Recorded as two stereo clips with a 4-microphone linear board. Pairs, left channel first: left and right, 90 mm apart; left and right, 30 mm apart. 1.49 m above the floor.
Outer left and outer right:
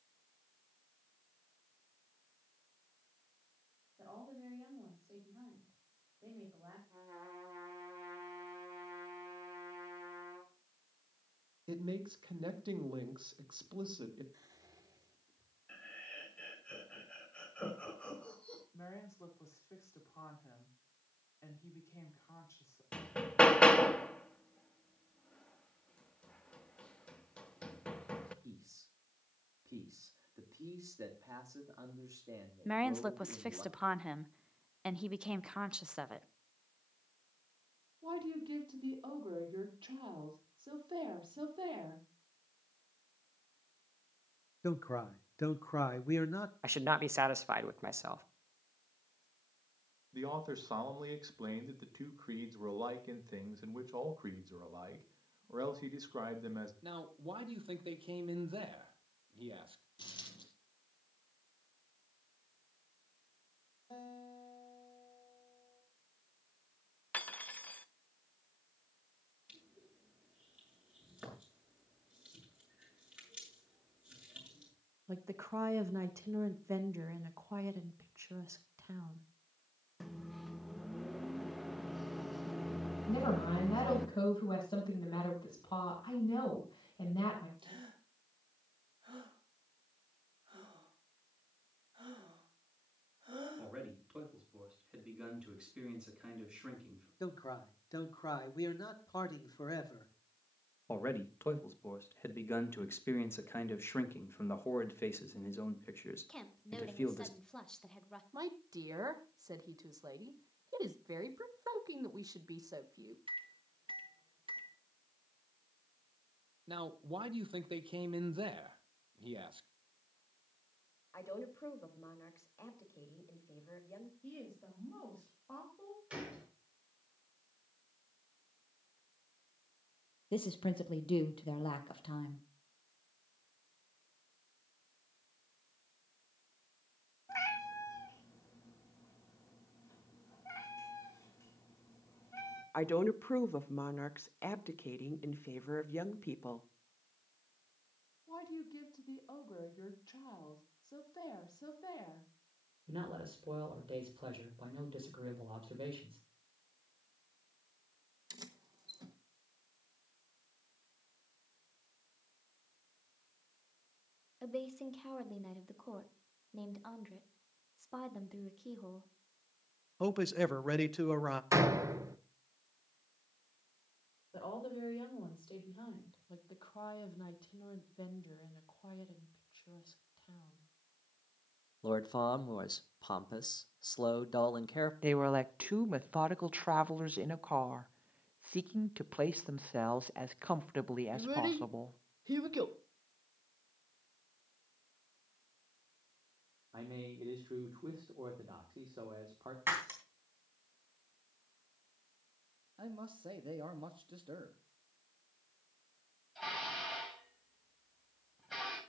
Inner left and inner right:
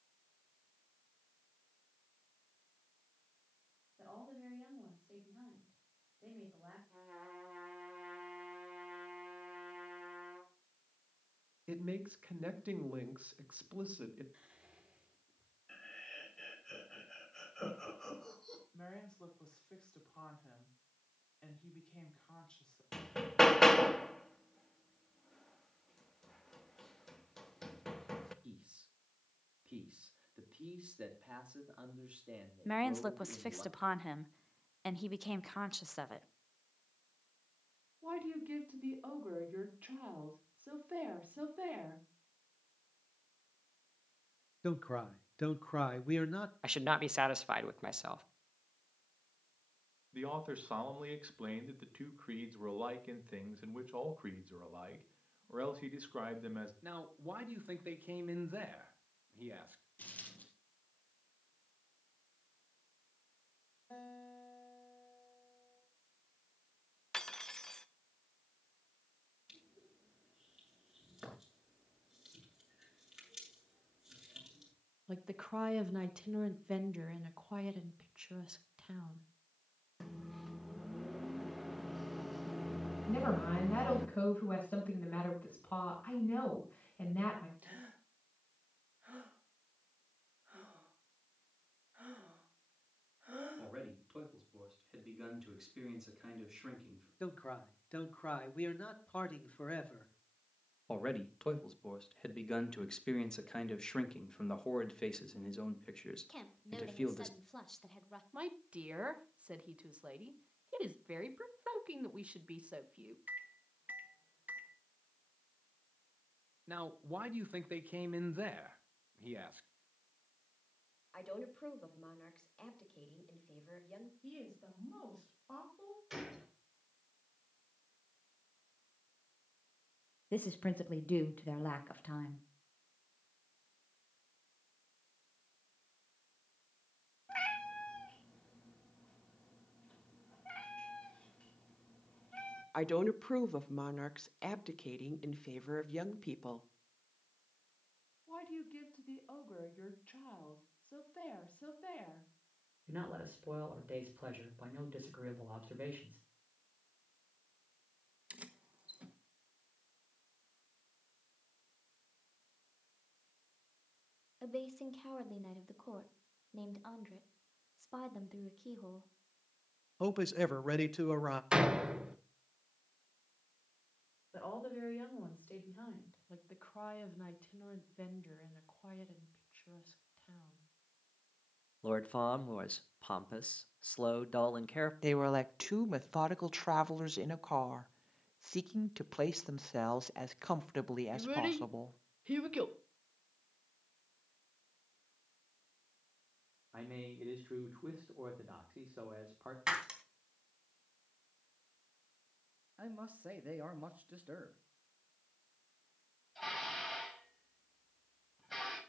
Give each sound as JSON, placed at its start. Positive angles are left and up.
{"t": 4.0, "sound": "a woman speaking", "side_deg": -35, "distance_m": 4.5}
{"t": 6.9, "sound": "a trumpet", "side_deg": -35, "distance_m": 6.5}
{"t": 11.7, "sound": "a man speaking", "side_deg": -60, "distance_m": 1.6}
{"t": 14.3, "sound": "whispering", "side_deg": -40, "distance_m": 2.0}
{"t": 15.7, "sound": "laughter", "side_deg": 15, "distance_m": 4.5}
{"t": 18.7, "sound": "a woman speaking", "side_deg": 30, "distance_m": 3.0}
{"t": 22.9, "sound": "hammering", "side_deg": 10, "distance_m": 1.0}
{"t": 28.4, "sound": "a man speaking", "side_deg": -35, "distance_m": 2.5}
{"t": 32.6, "sound": "a woman speaking", "side_deg": -10, "distance_m": 0.6}
{"t": 38.0, "sound": "a woman speaking", "side_deg": -65, "distance_m": 3.0}
{"t": 44.6, "sound": "a man speaking", "side_deg": 30, "distance_m": 0.6}
{"t": 46.6, "sound": "a man speaking", "side_deg": -30, "distance_m": 0.7}
{"t": 50.1, "sound": "a man speaking", "side_deg": -45, "distance_m": 1.5}
{"t": 56.8, "sound": "a man speaking", "side_deg": -80, "distance_m": 1.5}
{"t": 60.0, "sound": "a dropped coin", "side_deg": 60, "distance_m": 5.0}
{"t": 63.9, "sound": "a guitar", "side_deg": 55, "distance_m": 7.0}
{"t": 67.1, "sound": "cutlery clinking", "side_deg": 15, "distance_m": 0.7}
{"t": 69.5, "sound": "crushing", "side_deg": -15, "distance_m": 9.0}
{"t": 75.1, "sound": "a woman speaking", "side_deg": -30, "distance_m": 1.2}
{"t": 80.0, "sound": "a microwave", "side_deg": 0, "distance_m": 0.9}
{"t": 83.1, "sound": "a woman speaking", "side_deg": 55, "distance_m": 7.0}
{"t": 87.6, "sound": "a gasp", "side_deg": -70, "distance_m": 4.0}
{"t": 93.6, "sound": "a man speaking", "side_deg": -10, "distance_m": 8.0}
{"t": 97.2, "sound": "a man speaking", "side_deg": 45, "distance_m": 1.6}
{"t": 100.9, "sound": "a man speaking", "side_deg": 25, "distance_m": 1.3}
{"t": 106.3, "sound": "a woman speaking", "side_deg": 10, "distance_m": 1.7}
{"t": 108.3, "sound": "a woman speaking", "side_deg": -45, "distance_m": 1.1}
{"t": 113.3, "sound": "a microwave", "side_deg": -70, "distance_m": 1.0}
{"t": 116.7, "sound": "a man speaking", "side_deg": -70, "distance_m": 0.9}
{"t": 121.1, "sound": "a woman speaking", "side_deg": 30, "distance_m": 3.5}
{"t": 124.2, "sound": "a woman speaking", "side_deg": 15, "distance_m": 3.5}
{"t": 126.1, "sound": "a gunshot", "side_deg": -10, "distance_m": 5.0}
{"t": 130.3, "sound": "a woman speaking", "side_deg": 75, "distance_m": 0.9}
{"t": 137.3, "sound": "a cat meowing", "side_deg": 35, "distance_m": 2.0}
{"t": 142.7, "sound": "a woman speaking", "side_deg": 25, "distance_m": 0.9}
{"t": 148.3, "sound": "a woman speaking", "side_deg": 50, "distance_m": 2.5}
{"t": 152.9, "sound": "a man speaking", "side_deg": -80, "distance_m": 4.5}
{"t": 158.3, "sound": "keys jangling", "side_deg": -50, "distance_m": 1.0}
{"t": 164.4, "sound": "a woman speaking", "side_deg": 0, "distance_m": 1.4}
{"t": 170.0, "sound": "a man speaking", "side_deg": 0, "distance_m": 0.7}
{"t": 171.5, "sound": "a door slam", "side_deg": -35, "distance_m": 0.8}
{"t": 174.3, "sound": "a woman speaking", "side_deg": 70, "distance_m": 4.5}
{"t": 176.3, "sound": "a woman speaking", "side_deg": 60, "distance_m": 1.7}
{"t": 181.8, "sound": "a man speaking", "side_deg": 50, "distance_m": 0.7}
{"t": 185.0, "sound": "a woman speaking", "side_deg": -15, "distance_m": 0.6}
{"t": 191.1, "sound": "a child speaking", "side_deg": -45, "distance_m": 1.0}
{"t": 196.7, "sound": "a man speaking", "side_deg": -55, "distance_m": 1.7}
{"t": 199.7, "sound": "breaking glass", "side_deg": -25, "distance_m": 3.0}
{"t": 202.8, "sound": "a man speaking", "side_deg": -65, "distance_m": 1.1}
{"t": 206.3, "sound": "dishes clattering", "side_deg": 0, "distance_m": 7.5}